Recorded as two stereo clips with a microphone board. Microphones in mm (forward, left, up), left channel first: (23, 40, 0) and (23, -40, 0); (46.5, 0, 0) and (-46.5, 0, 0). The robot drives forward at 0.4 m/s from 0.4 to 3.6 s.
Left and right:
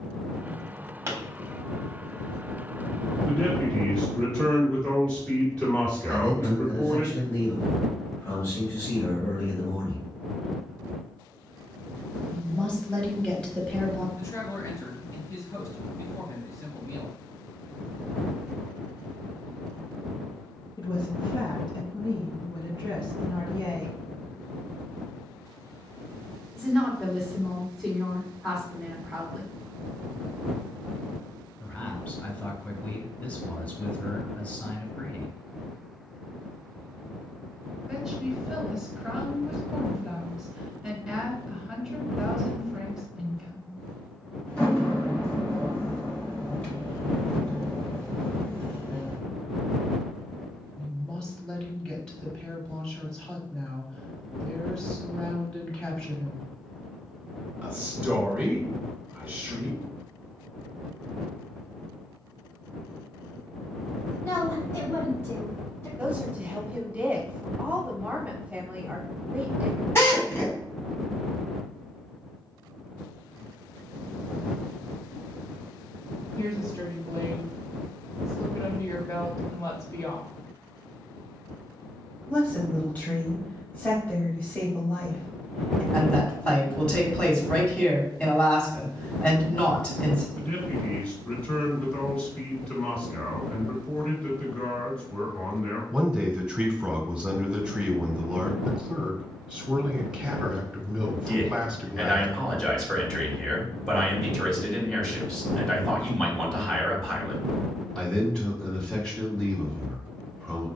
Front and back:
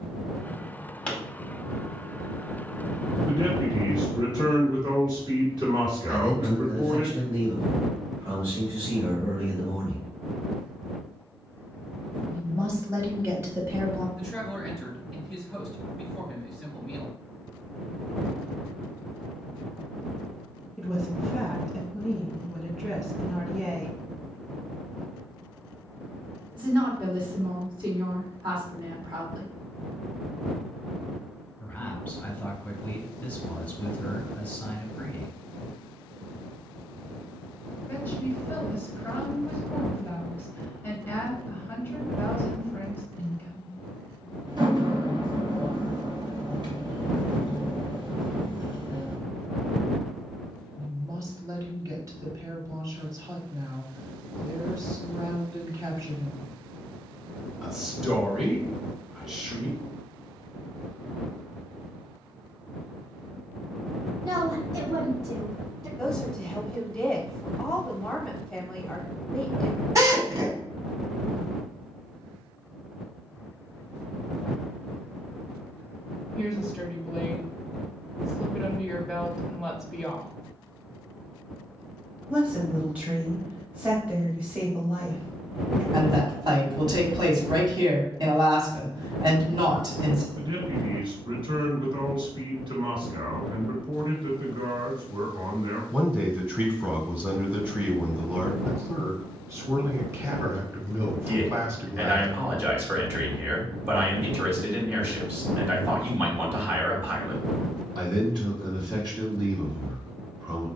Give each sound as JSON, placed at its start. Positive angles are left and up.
{"t": 1.1, "sound": "a pop", "azimuth_deg": -70, "distance_m": 1.0}
{"t": 3.2, "sound": "a man speaking", "azimuth_deg": 165, "distance_m": 2.0}
{"t": 6.1, "sound": "a man speaking", "azimuth_deg": 130, "distance_m": 1.6}
{"t": 12.3, "sound": "a woman speaking", "azimuth_deg": 155, "distance_m": 1.0}
{"t": 14.2, "sound": "a man speaking", "azimuth_deg": 90, "distance_m": 1.7}
{"t": 20.8, "sound": "a woman speaking", "azimuth_deg": 95, "distance_m": 2.0}
{"t": 26.6, "sound": "a woman speaking", "azimuth_deg": 180, "distance_m": 2.0}
{"t": 31.6, "sound": "a man speaking", "azimuth_deg": 50, "distance_m": 1.0}
{"t": 37.9, "sound": "a woman speaking", "azimuth_deg": -20, "distance_m": 1.1}
{"t": 44.5, "sound": "a door slam", "azimuth_deg": 165, "distance_m": 1.5}
{"t": 50.8, "sound": "a woman speaking", "azimuth_deg": 165, "distance_m": 1.1}
{"t": 57.6, "sound": "a man speaking", "azimuth_deg": -100, "distance_m": 1.6}
{"t": 64.2, "sound": "a woman speaking", "azimuth_deg": 145, "distance_m": 2.5}
{"t": 66.0, "sound": "a woman speaking", "azimuth_deg": -70, "distance_m": 1.0}
{"t": 70.0, "sound": "a drill", "azimuth_deg": 140, "distance_m": 1.6}
{"t": 76.4, "sound": "a woman speaking", "azimuth_deg": 95, "distance_m": 1.2}
{"t": 82.3, "sound": "a woman speaking", "azimuth_deg": 120, "distance_m": 1.3}
{"t": 85.9, "sound": "a woman speaking", "azimuth_deg": 165, "distance_m": 1.8}
{"t": 90.3, "sound": "a man speaking", "azimuth_deg": 160, "distance_m": 2.0}
{"t": 95.9, "sound": "a man speaking", "azimuth_deg": -145, "distance_m": 0.9}
{"t": 98.7, "sound": "a man speaking", "azimuth_deg": -165, "distance_m": 1.0}
{"t": 101.3, "sound": "a man speaking", "azimuth_deg": 170, "distance_m": 1.6}
{"t": 108.0, "sound": "a man speaking", "azimuth_deg": 170, "distance_m": 1.7}